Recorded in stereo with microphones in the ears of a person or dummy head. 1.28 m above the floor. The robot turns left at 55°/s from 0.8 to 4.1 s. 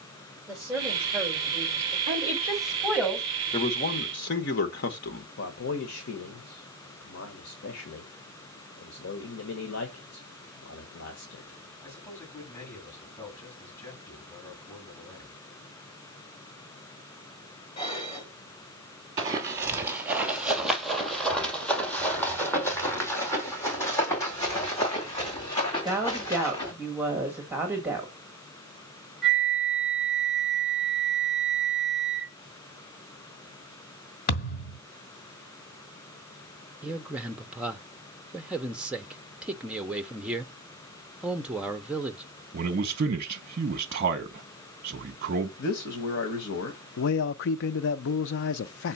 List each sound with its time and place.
0.5 s a woman speaking: 5° right, 5.5 m; by 2.0 s 70° right, 5.5 m
2.1 s a woman speaking: 130° right, 3 m; by 3.3 s 165° left, 3 m
3.5 s a man speaking: 155° left, 1.5 m; by 5.3 s 120° left, 1.5 m
5.4 s a man speaking: 70° left (ahead or behind), 1.3 m
11.8 s a man speaking: 10° left (ahead or behind), 6.5 m
17.8 s dishes clattering: 30° left (ahead or behind), 4 m
19.2 s running footsteps: 20° right (ahead or behind), 1.6 m; by 26.7 s 20° left (ahead or behind), 5.5 m
25.9 s a woman speaking: 10° right (ahead or behind), 1.8 m
29.2 s a flute: 5° right (ahead or behind), 4.5 m
34.3 s a thud: 40° left (ahead or behind), 1.3 m
36.8 s a man speaking: 5° right (ahead or behind), 0.9 m
42.5 s a man speaking: 45° right (ahead or behind), 0.9 m
45.6 s a man speaking: 85° left, 1.2 m
47.0 s a man speaking: 65° left (ahead or behind), 0.5 m